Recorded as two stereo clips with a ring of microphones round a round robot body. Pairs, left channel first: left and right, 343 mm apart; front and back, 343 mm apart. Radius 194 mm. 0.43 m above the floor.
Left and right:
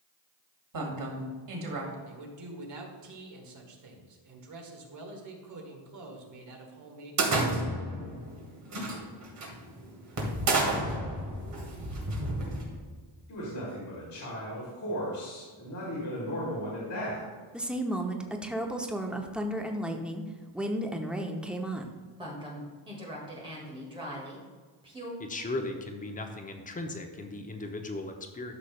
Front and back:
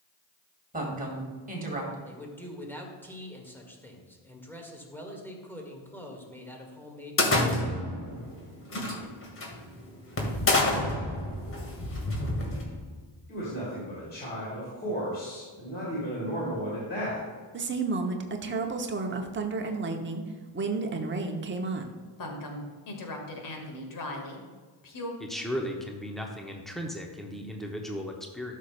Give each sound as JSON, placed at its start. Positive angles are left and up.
{"t": 0.7, "sound": "a woman speaking", "azimuth_deg": -115, "distance_m": 2.5}
{"t": 2.0, "sound": "a man speaking", "azimuth_deg": -85, "distance_m": 1.8}
{"t": 7.2, "sound": "a door slam", "azimuth_deg": -50, "distance_m": 2.0}
{"t": 13.3, "sound": "a man speaking", "azimuth_deg": 60, "distance_m": 2.5}
{"t": 17.5, "sound": "a woman speaking", "azimuth_deg": -175, "distance_m": 0.9}
{"t": 22.2, "sound": "a woman speaking", "azimuth_deg": -15, "distance_m": 1.9}
{"t": 25.2, "sound": "a man speaking", "azimuth_deg": 85, "distance_m": 0.8}